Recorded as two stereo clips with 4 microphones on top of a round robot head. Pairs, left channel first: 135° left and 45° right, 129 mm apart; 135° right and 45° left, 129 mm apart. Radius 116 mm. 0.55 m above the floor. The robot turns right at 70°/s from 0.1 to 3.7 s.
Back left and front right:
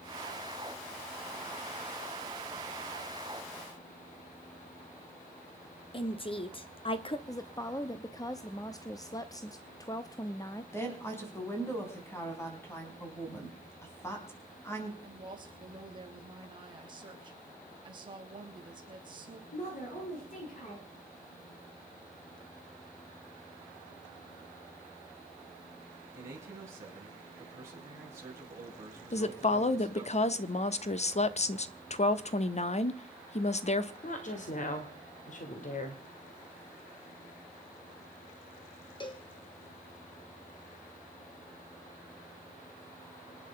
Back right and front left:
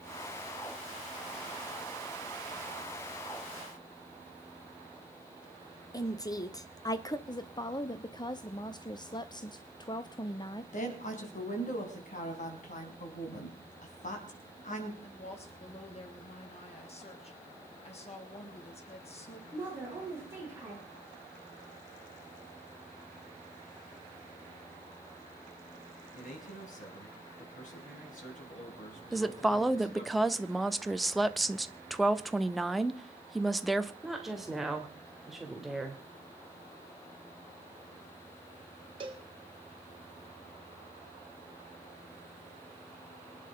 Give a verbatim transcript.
Indeed. I could. Does it follow that because the master has slept since twelve twenty-nine? Then out of the window of the caravan climbed a woman, a fat, angry. Whilst below there with mine eye I searched, I saw one with his head smoking. Mother, only think how. In eighteen oh seven, the persevering search of Olbers... Does it follow that because the monster has slept since twelve twenty-nine, he must therefore... Not just now. I shouldn't dare.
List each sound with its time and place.
5.9 s a woman speaking: 170° left, 1.6 m
7.3 s a woman speaking: 175° right, 0.9 m
10.7 s a woman speaking: 155° right, 4.5 m
15.0 s a woman speaking: 100° right, 3.5 m
19.5 s a woman speaking: 115° left, 9.5 m
26.1 s a man speaking: 115° right, 5 m
29.1 s a woman speaking: 135° left, 1.1 m
34.0 s a woman speaking: 135° left, 2.5 m
39.0 s a cowbell: 90° left, 2.5 m